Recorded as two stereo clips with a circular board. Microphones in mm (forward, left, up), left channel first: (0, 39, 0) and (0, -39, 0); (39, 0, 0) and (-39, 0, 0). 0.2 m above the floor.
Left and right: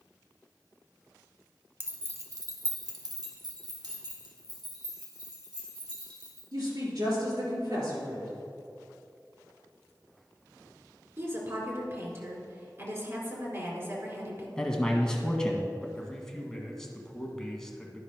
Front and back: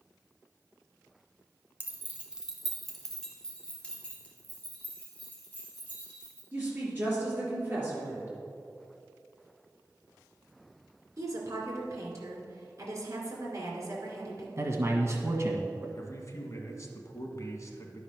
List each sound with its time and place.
1.8 s keys jangling: 135° right, 0.9 m; by 6.4 s 65° right, 4 m
6.5 s a woman speaking: 115° right, 3.5 m
11.2 s a woman speaking: 140° right, 2 m
14.6 s a man speaking: 165° left, 1.4 m
15.9 s a man speaking: 10° left, 1.3 m